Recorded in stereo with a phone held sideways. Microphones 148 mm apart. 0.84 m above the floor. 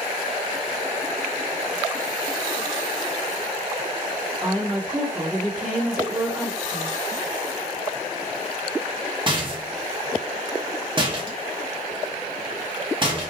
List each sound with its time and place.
4.4 s a woman speaking: 25° right (ahead or behind), 1.4 m
9.3 s a rattle: 35° right (ahead or behind), 0.7 m